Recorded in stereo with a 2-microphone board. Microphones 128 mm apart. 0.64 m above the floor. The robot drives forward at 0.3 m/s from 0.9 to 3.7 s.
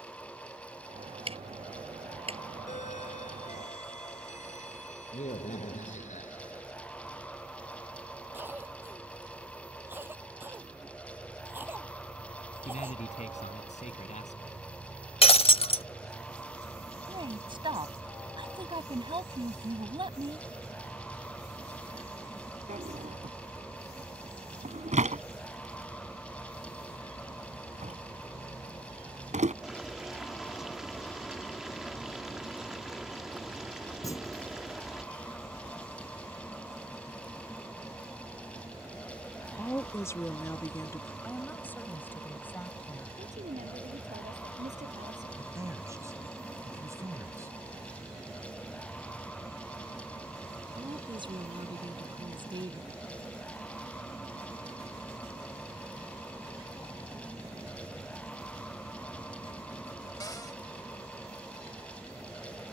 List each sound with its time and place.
1.3 s ticking: 55° right (ahead or behind)
2.7 s a doorbell: 80° left; by 6.7 s 85° left
8.3 s a cough: 15° right (ahead or behind)
12.7 s a man speaking: 80° left
15.2 s breaking glass: 50° left (ahead or behind)
17.1 s a woman speaking: 45° right (ahead or behind)
22.7 s a drawer: 85° right
29.6 s boiling: 5° right (ahead or behind)
34.0 s a clunk: 25° left (ahead or behind)
39.6 s a woman speaking: 20° left (ahead or behind)
41.2 s a woman speaking: 15° left (ahead or behind)
43.2 s a woman speaking: 85° right
45.4 s a man speaking: 25° right (ahead or behind)
50.8 s a woman speaking: 40° right (ahead or behind)
60.2 s a cupboard door: 30° left (ahead or behind)